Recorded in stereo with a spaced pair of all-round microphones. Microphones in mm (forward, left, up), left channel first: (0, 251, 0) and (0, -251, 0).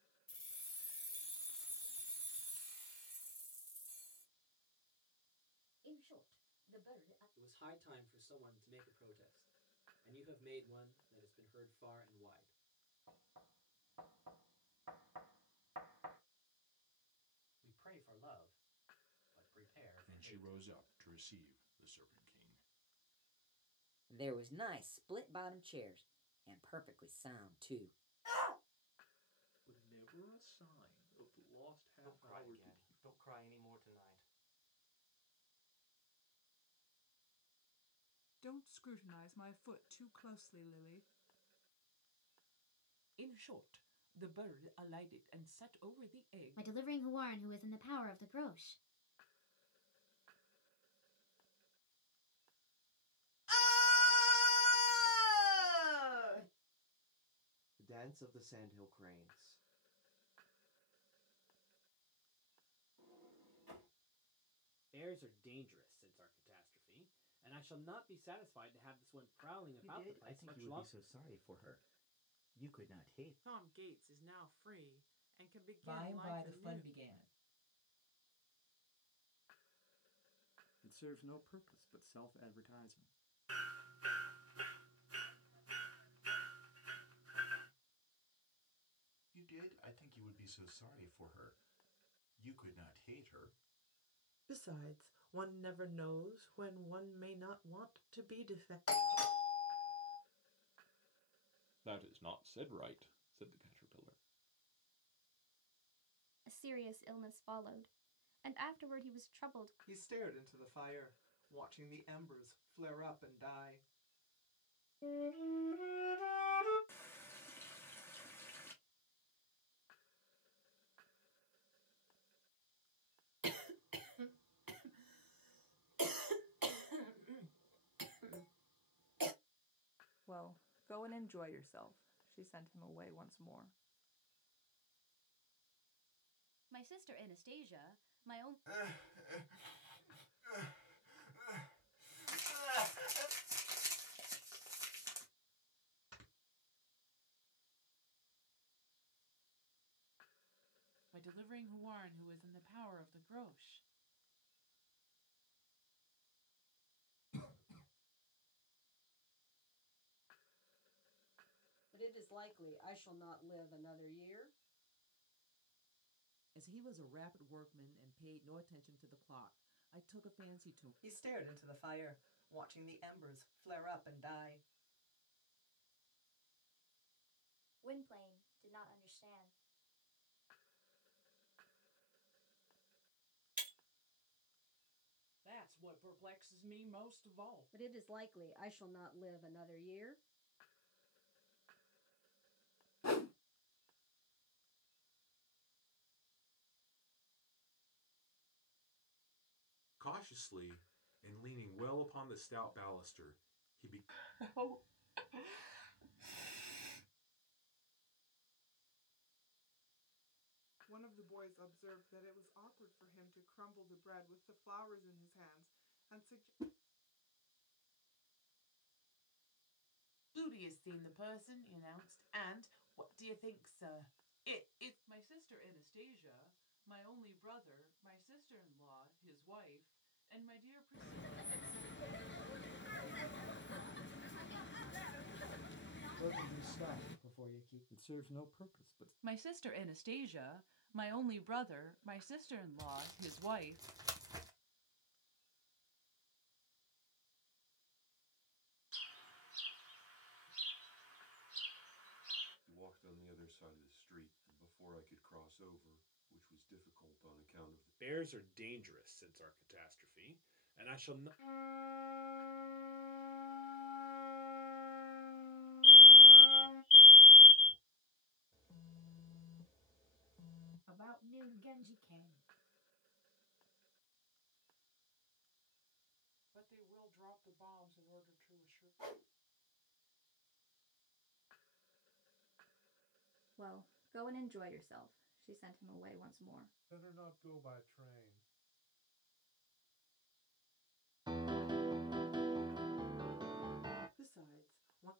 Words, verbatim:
In short, the bird... It was high time for someone to make a protest, and you have made one that has been heard far and wide. We pray for love, but prepare for And hate. She rose up to receive the Serpent King. There was nice split-bottom chairs, and perfectly sound, too. But never a sign of the lost half Don't cry hour again. Don't cry anymore tonight. Don't scrutinize my foot too closely, Lily. In short, the bird alighted and sat over the egg. By delivering Huarn, who is in the power of the Grosh. Ah! The Dance of the Sandhill Cranes. Bears are dangerous, since our catastrophe, and I shall not be satisfied to have this one prowling about the place. I think you would be so sorry for her. You could not hate. Tom Gates is now free and can begin by and by the fun began. It serves no purpose but self-advertisement. You did? I think you would be so sorry for her. You could not hate her. Besides, one never knows when one may not want to be defective. That is not said right, said the caterpillar. A serious illness followed, and afterward he was troubled. He stared into the fire, watching the embers flare up and die. Well, go and enjoy yourself. She sent him away once more. My sister Anastasia, my own... By delivering Huarn, who is in the power of the Grosh. But it is likely I shall not live another year. As he was a rapid workman and paid no attention to the clock, I took a fancy to him. He stared into the fire, watching the embers flare up and die. Gwynplaine did not understand. That's what perplexes me most of all. But it is likely I shall not live another year. Cautiously, and leaning well upon the stout baluster, he be- oh. One of the boys observed that it was awkward for him to crumble the bread with the flowers in his hands, and suggested... Judy has seen the person, he announced, and what do you think, sir? It, it's my sister Anastasia, my only brother, my sister-in-law, his wife, and my dear Priscilla. Both of you stop before you keep... It serves no purpose, but... My sister Anastasia, my only brother, my sister-in-law, his wife... He walked on the other side of the street, and before I could cross over, which was difficult on account of the... Bears are dangerous since our catastrophe, and I shall not... About noon, Genji came. But they will drop the bombs in order to assure... Well, go and enjoy yourself. She sent him away once more. Better not go by train. Besides, what...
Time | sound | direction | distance
0.3 | keys jangling | 45° left (ahead or behind) | 1.1 m
5.8 | a woman speaking | 60° right (ahead or behind) | 1.2 m
7.4 | a man speaking | 25° right (ahead or behind) | 2.5 m
13.1 | knocking | 45° right (ahead or behind) | 1.1 m
17.6 | a man speaking | 50° right (ahead or behind) | 2.5 m
20.1 | a man speaking | 50° right (ahead or behind) | 1.1 m
24.1 | a man speaking | 10° right (ahead or behind) | 0.8 m
28.2 | a shout | 70° left (ahead or behind) | 1.5 m
29.7 | a man speaking | 25° left (ahead or behind) | 1.1 m
32.0 | a man speaking | 65° right (ahead or behind) | 1.7 m
38.4 | a woman speaking | 35° left (ahead or behind) | 0.5 m
43.2 | a woman speaking | 50° right (ahead or behind) | 0.9 m
46.6 | a woman speaking | 35° left (ahead or behind) | 0.8 m
53.5 | a scream | 35° left (ahead or behind) | 1.1 m
57.8 | a man speaking | 10° right (ahead or behind) | 0.9 m
63.0 | a sliding door | 45° right (ahead or behind) | 2 m
64.9 | a man speaking | 5° right (ahead or behind) | 0.8 m
69.8 | a man speaking | centre (ahead or behind) | 0.7 m
73.5 | a woman speaking | 25° right (ahead or behind) | 0.7 m
75.8 | a woman speaking | 85° right | 2 m
80.8 | a man speaking | 30° left (ahead or behind) | 0.7 m
83.5 | hammering | 30° right (ahead or behind) | 0.6 m
89.3 | a man speaking | 45° left (ahead or behind) | 1.6 m
94.5 | a woman speaking | 30° right (ahead or behind) | 0.9 m
98.9 | a doorbell | 30° left (ahead or behind) | 0.9 m
101.8 | a man speaking | 15° right (ahead or behind) | 0.8 m
106.5 | a woman speaking | 50° right (ahead or behind) | 0.6 m
109.9 | a woman speaking | 45° right (ahead or behind) | 2 m
115.0 | a flute | 15° left (ahead or behind) | 0.9 m
116.9 | a running tap | 5° left (ahead or behind) | 0.9 m
123.4 | a cough | 45° right (ahead or behind) | 0.9 m
128.3 | a clink | 25° right (ahead or behind) | 2.5 m
130.3 | a woman speaking | 5° left (ahead or behind) | 0.6 m
136.7 | a woman speaking | 60° right (ahead or behind) | 0.6 m
138.7 | crying | 70° right (ahead or behind) | 2.5 m
142.3 | crumpling | 5° right (ahead or behind) | 1.5 m
146.1 | snoring | 30° right (ahead or behind) | 1.7 m
151.1 | a woman speaking | 60° right (ahead or behind) | 0.8 m
157.3 | a cough | 40° left (ahead or behind) | 1.4 m
161.9 | a woman speaking | 10° left (ahead or behind) | 1.3 m
166.6 | a woman speaking | 30° right (ahead or behind) | 0.5 m
171.0 | a woman speaking | 65° right (ahead or behind) | 1.4 m
177.8 | a woman speaking | 85° right | 1.4 m
183.6 | breaking glass | 15° right (ahead or behind) | 3.5 m
185.4 | a woman speaking | 15° right (ahead or behind) | 2 m
187.7 | a woman speaking | centre (ahead or behind) | 0.5 m
193.0 | a whoosh | 35° left (ahead or behind) | 0.6 m
200.0 | a man speaking | 30° left (ahead or behind) | 1.1 m
204.1 | laughter | 55° right (ahead or behind) | 1.0 m
210.9 | a woman speaking | 35° left (ahead or behind) | 0.9 m
216.6 | a whoosh | 5° right (ahead or behind) | 0.8 m
220.3 | a woman speaking | 50° left (ahead or behind) | 1.0 m
225.1 | a woman speaking | 50° right (ahead or behind) | 1.8 m
230.9 | laughter | 25° left (ahead or behind) | 0.7 m
236.2 | a man speaking | 55° left (ahead or behind) | 0.9 m
237.9 | a man speaking | 10° left (ahead or behind) | 0.7 m
239.2 | a woman speaking | 60° right (ahead or behind) | 0.6 m
242.8 | sawing | 10° right (ahead or behind) | 0.6 m
248.9 | a bird | 30° right (ahead or behind) | 0.9 m
252.7 | a man speaking | 20° right (ahead or behind) | 2 m
258.0 | a man speaking | 20° right (ahead or behind) | 0.8 m
261.4 | a flute | 70° left (ahead or behind) | 0.6 m
265.8 | a fire alarm | 15° right (ahead or behind) | 0.9 m
268.5 | a phone buzzing | 5° left (ahead or behind) | 1.8 m
270.9 | a woman speaking | 40° right (ahead or behind) | 1.8 m
276.5 | a woman speaking | 70° right (ahead or behind) | 1.9 m
279.0 | a whoosh | 60° right (ahead or behind) | 2.0 m
283.6 | a woman speaking | 25° right (ahead or behind) | 0.7 m
286.9 | a man speaking | 90° right | 1.4 m
291.3 | a piano | 10° right (ahead or behind) | 0.5 m
294.2 | a woman speaking | 10° right (ahead or behind) | 2.5 m